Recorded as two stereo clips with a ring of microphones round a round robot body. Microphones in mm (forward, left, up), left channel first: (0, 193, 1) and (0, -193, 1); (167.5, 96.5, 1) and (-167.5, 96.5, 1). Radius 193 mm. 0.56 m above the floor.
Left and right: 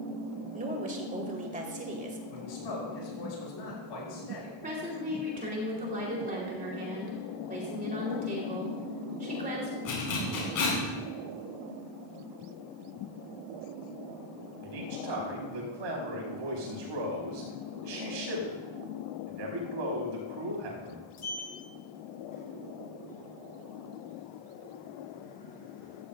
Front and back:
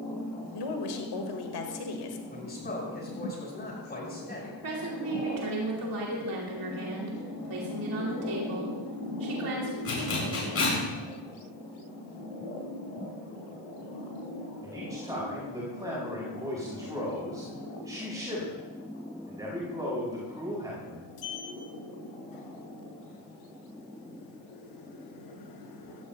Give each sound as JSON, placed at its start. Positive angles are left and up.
{"t": 0.5, "sound": "a woman speaking", "azimuth_deg": -20, "distance_m": 1.9}
{"t": 2.3, "sound": "a man speaking", "azimuth_deg": 60, "distance_m": 6.5}
{"t": 4.6, "sound": "a woman speaking", "azimuth_deg": -160, "distance_m": 2.5}
{"t": 9.8, "sound": "a zipper", "azimuth_deg": 50, "distance_m": 4.5}
{"t": 14.6, "sound": "a man speaking", "azimuth_deg": -100, "distance_m": 5.0}
{"t": 21.2, "sound": "a sliding door", "azimuth_deg": 20, "distance_m": 2.0}